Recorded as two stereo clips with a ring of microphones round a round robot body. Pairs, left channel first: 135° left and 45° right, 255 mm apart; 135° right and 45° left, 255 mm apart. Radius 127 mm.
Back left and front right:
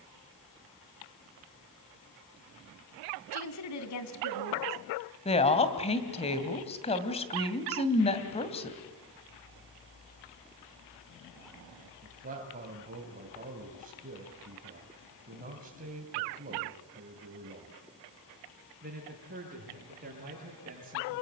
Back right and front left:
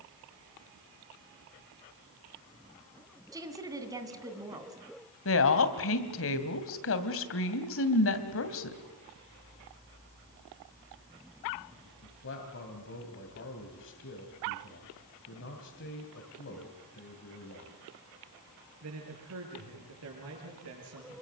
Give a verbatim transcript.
She considered it against good morals. They all paint tables, cover screens, and net person. Flat bottom boat like ours is still too high. Do not stay afloat, I urge your love. Then it occurred to him that there might have been some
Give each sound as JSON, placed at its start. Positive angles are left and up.
{"t": 3.3, "sound": "a woman speaking", "azimuth_deg": 120, "distance_m": 2.5}
{"t": 5.2, "sound": "a woman speaking", "azimuth_deg": -160, "distance_m": 2.5}
{"t": 12.0, "sound": "a man speaking", "azimuth_deg": -100, "distance_m": 3.0}
{"t": 18.8, "sound": "a man speaking", "azimuth_deg": 10, "distance_m": 6.0}